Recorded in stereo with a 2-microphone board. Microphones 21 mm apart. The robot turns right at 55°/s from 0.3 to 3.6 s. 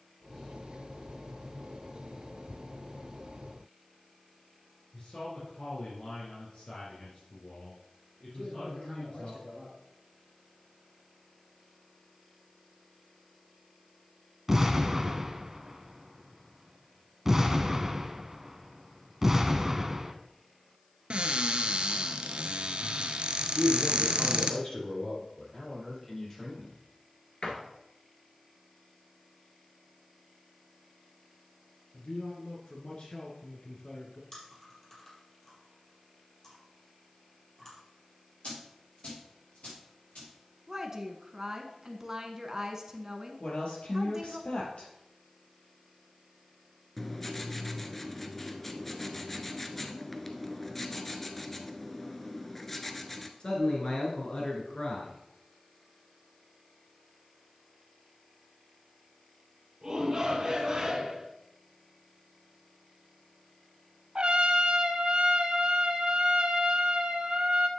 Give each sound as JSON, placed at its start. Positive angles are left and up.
{"t": 4.9, "sound": "a man speaking", "side_deg": 55, "distance_m": 3.0}
{"t": 8.3, "sound": "a man speaking", "side_deg": 60, "distance_m": 4.5}
{"t": 14.5, "sound": "an explosion", "side_deg": -20, "distance_m": 0.8}
{"t": 21.1, "sound": "a cupboard door", "side_deg": -60, "distance_m": 0.8}
{"t": 23.5, "sound": "a man speaking", "side_deg": 35, "distance_m": 3.0}
{"t": 25.4, "sound": "a man speaking", "side_deg": 20, "distance_m": 5.5}
{"t": 27.4, "sound": "a door slam", "side_deg": 60, "distance_m": 1.9}
{"t": 31.9, "sound": "a man speaking", "side_deg": 55, "distance_m": 1.8}
{"t": 34.3, "sound": "chewing", "side_deg": 20, "distance_m": 4.0}
{"t": 38.4, "sound": "a dropped coin", "side_deg": 65, "distance_m": 5.5}
{"t": 40.7, "sound": "a woman speaking", "side_deg": -30, "distance_m": 1.2}
{"t": 43.4, "sound": "a woman speaking", "side_deg": 70, "distance_m": 3.0}
{"t": 47.0, "sound": "writing", "side_deg": 15, "distance_m": 0.8}
{"t": 53.4, "sound": "a man speaking", "side_deg": 45, "distance_m": 2.5}
{"t": 59.8, "sound": "a shout", "side_deg": -15, "distance_m": 1.6}
{"t": 64.2, "sound": "a trumpet", "side_deg": -50, "distance_m": 0.8}